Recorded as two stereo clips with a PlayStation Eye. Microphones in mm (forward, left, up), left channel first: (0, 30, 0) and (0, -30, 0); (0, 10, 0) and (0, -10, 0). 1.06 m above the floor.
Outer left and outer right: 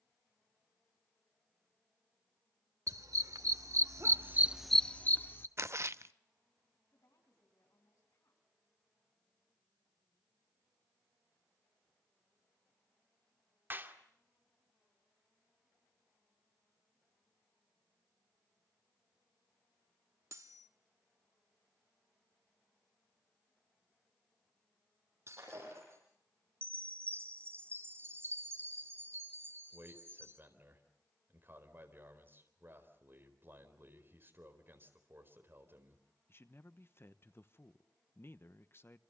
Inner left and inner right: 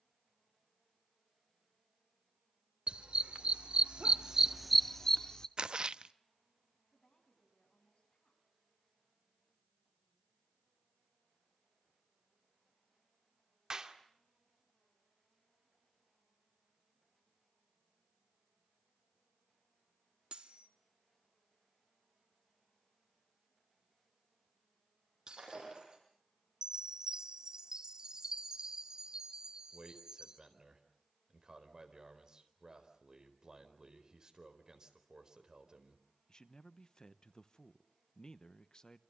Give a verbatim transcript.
Wait, said Ventnor, and caught him by the arms. Wrathfully, blindly, he strove against the force that held him. He should never be fed to the full, neither excite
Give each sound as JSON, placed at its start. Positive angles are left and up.
{"t": 2.9, "sound": "a dog barking", "side_deg": -70, "distance_m": 1.7}
{"t": 5.6, "sound": "a splash", "side_deg": -50, "distance_m": 0.5}
{"t": 6.9, "sound": "a woman speaking", "side_deg": 75, "distance_m": 8.0}
{"t": 13.7, "sound": "a clap", "side_deg": -35, "distance_m": 2.0}
{"t": 20.3, "sound": "cutlery clinking", "side_deg": -55, "distance_m": 1.1}
{"t": 25.3, "sound": "breaking glass", "side_deg": -45, "distance_m": 9.0}
{"t": 26.6, "sound": "a chime", "side_deg": -40, "distance_m": 2.0}
{"t": 29.7, "sound": "a man speaking", "side_deg": -35, "distance_m": 4.0}
{"t": 36.3, "sound": "a man speaking", "side_deg": 40, "distance_m": 1.0}